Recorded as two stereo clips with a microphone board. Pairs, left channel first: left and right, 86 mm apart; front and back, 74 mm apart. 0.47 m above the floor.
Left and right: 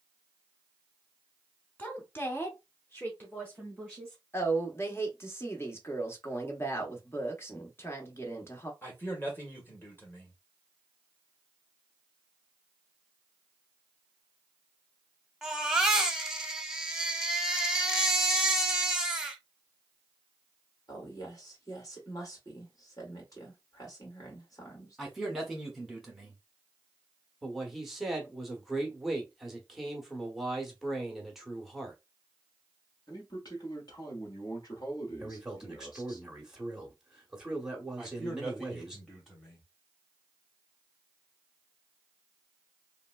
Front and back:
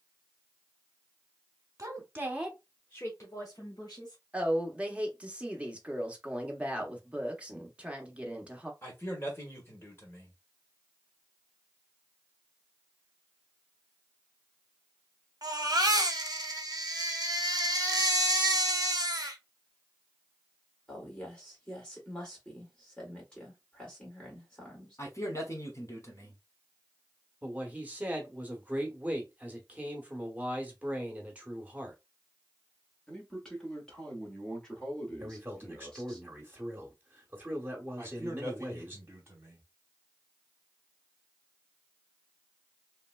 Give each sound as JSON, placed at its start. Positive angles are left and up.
{"t": 1.8, "sound": "a woman speaking", "azimuth_deg": 155, "distance_m": 1.2}
{"t": 4.3, "sound": "a woman speaking", "azimuth_deg": 120, "distance_m": 0.8}
{"t": 8.8, "sound": "a man speaking", "azimuth_deg": 35, "distance_m": 1.6}
{"t": 15.4, "sound": "a baby crying", "azimuth_deg": -175, "distance_m": 0.7}
{"t": 20.9, "sound": "a woman speaking", "azimuth_deg": 70, "distance_m": 1.8}
{"t": 25.0, "sound": "a man speaking", "azimuth_deg": -5, "distance_m": 1.2}
{"t": 27.4, "sound": "a man speaking", "azimuth_deg": -170, "distance_m": 0.9}
{"t": 33.1, "sound": "a man speaking", "azimuth_deg": 75, "distance_m": 1.3}
{"t": 35.2, "sound": "a man speaking", "azimuth_deg": -170, "distance_m": 0.9}
{"t": 38.0, "sound": "a man speaking", "azimuth_deg": 175, "distance_m": 1.0}